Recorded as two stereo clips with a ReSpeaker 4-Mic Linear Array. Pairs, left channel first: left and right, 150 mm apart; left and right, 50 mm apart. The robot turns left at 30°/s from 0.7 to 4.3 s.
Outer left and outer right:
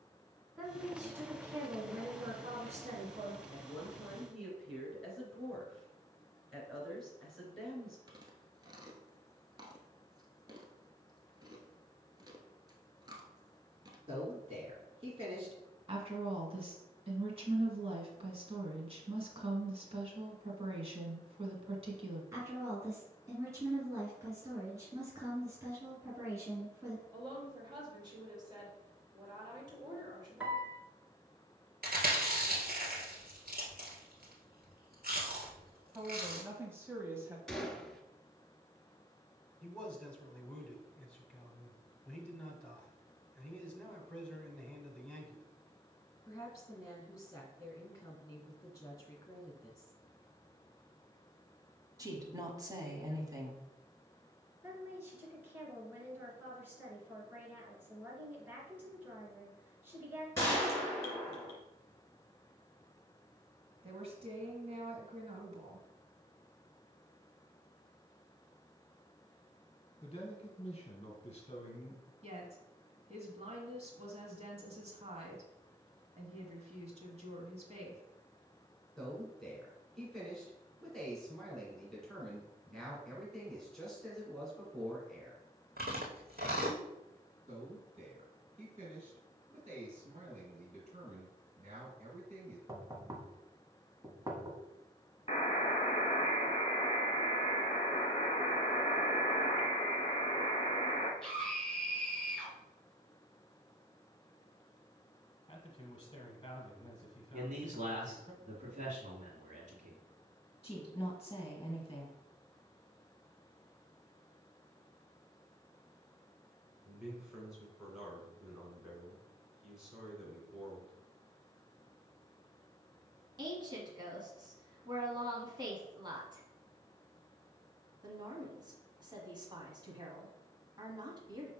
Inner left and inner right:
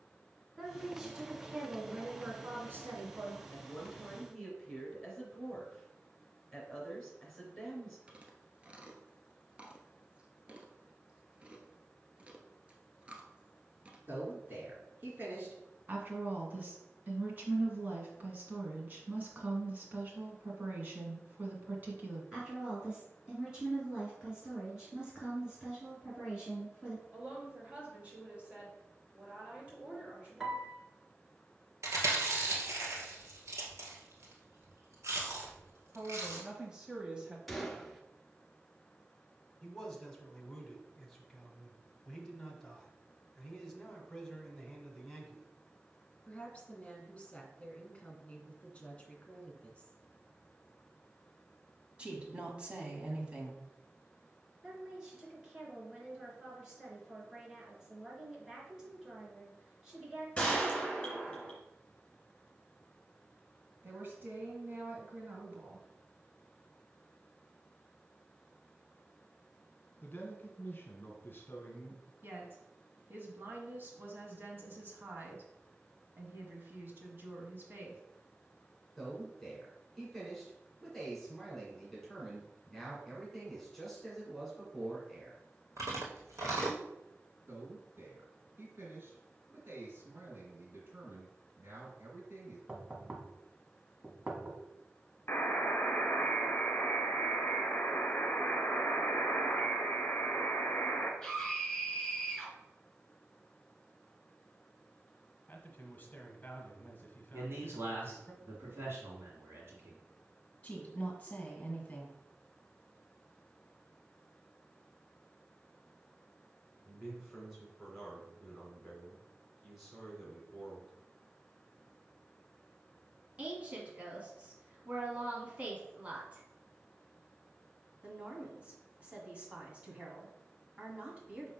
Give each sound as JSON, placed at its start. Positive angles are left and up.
{"t": 0.6, "sound": "a woman speaking", "azimuth_deg": 0, "distance_m": 1.9}
{"t": 3.5, "sound": "a woman speaking", "side_deg": 25, "distance_m": 3.0}
{"t": 8.1, "sound": "chewing", "side_deg": -25, "distance_m": 1.0}
{"t": 14.1, "sound": "a man speaking", "side_deg": -35, "distance_m": 2.5}
{"t": 15.9, "sound": "a woman speaking", "side_deg": -35, "distance_m": 1.8}
{"t": 22.3, "sound": "a woman speaking", "side_deg": -20, "distance_m": 3.5}
{"t": 27.1, "sound": "a woman speaking", "side_deg": -30, "distance_m": 3.5}
{"t": 30.4, "sound": "a piano", "side_deg": -10, "distance_m": 1.2}
{"t": 31.8, "sound": "chewing", "side_deg": -70, "distance_m": 2.0}
{"t": 36.0, "sound": "a woman speaking", "side_deg": -15, "distance_m": 1.1}
{"t": 37.5, "sound": "a gunshot", "side_deg": 5, "distance_m": 0.9}
{"t": 39.6, "sound": "a man speaking", "side_deg": 5, "distance_m": 1.5}
{"t": 46.3, "sound": "a woman speaking", "side_deg": 20, "distance_m": 2.0}
{"t": 52.0, "sound": "a woman speaking", "side_deg": -25, "distance_m": 1.4}
{"t": 54.6, "sound": "a woman speaking", "side_deg": -10, "distance_m": 3.0}
{"t": 60.4, "sound": "a gunshot", "side_deg": 20, "distance_m": 2.5}
{"t": 63.8, "sound": "a woman speaking", "side_deg": -40, "distance_m": 2.0}
{"t": 70.0, "sound": "a man speaking", "side_deg": 30, "distance_m": 1.3}
{"t": 72.2, "sound": "a woman speaking", "side_deg": -45, "distance_m": 1.7}
{"t": 79.0, "sound": "a man speaking", "side_deg": 5, "distance_m": 2.0}
{"t": 85.8, "sound": "chewing", "side_deg": -80, "distance_m": 2.0}
{"t": 87.5, "sound": "a man speaking", "side_deg": -45, "distance_m": 2.0}
{"t": 92.7, "sound": "knocking", "side_deg": -20, "distance_m": 1.1}
{"t": 95.3, "sound": "a buzzer", "side_deg": 40, "distance_m": 1.1}
{"t": 101.2, "sound": "a scream", "side_deg": 5, "distance_m": 3.5}
{"t": 105.5, "sound": "a man speaking", "side_deg": 25, "distance_m": 1.2}
{"t": 107.3, "sound": "a man speaking", "side_deg": -55, "distance_m": 2.0}
{"t": 110.6, "sound": "a woman speaking", "side_deg": 20, "distance_m": 1.6}
{"t": 116.8, "sound": "a man speaking", "side_deg": -5, "distance_m": 2.0}
{"t": 123.4, "sound": "a woman speaking", "side_deg": -25, "distance_m": 1.6}
{"t": 128.0, "sound": "a woman speaking", "side_deg": -25, "distance_m": 1.7}